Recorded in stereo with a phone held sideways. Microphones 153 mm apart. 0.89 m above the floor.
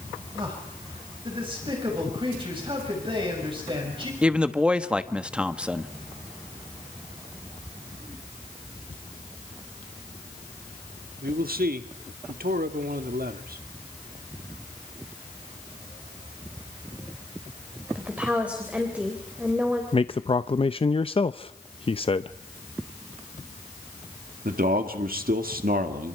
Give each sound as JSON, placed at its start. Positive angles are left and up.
{"t": 0.3, "sound": "a man speaking", "side_deg": -35, "distance_m": 5.5}
{"t": 4.2, "sound": "a woman speaking", "side_deg": -5, "distance_m": 1.2}
{"t": 11.2, "sound": "a man speaking", "side_deg": -75, "distance_m": 1.8}
{"t": 17.9, "sound": "a woman speaking", "side_deg": -10, "distance_m": 3.0}
{"t": 19.9, "sound": "a man speaking", "side_deg": 35, "distance_m": 0.5}
{"t": 24.4, "sound": "a man speaking", "side_deg": -70, "distance_m": 1.9}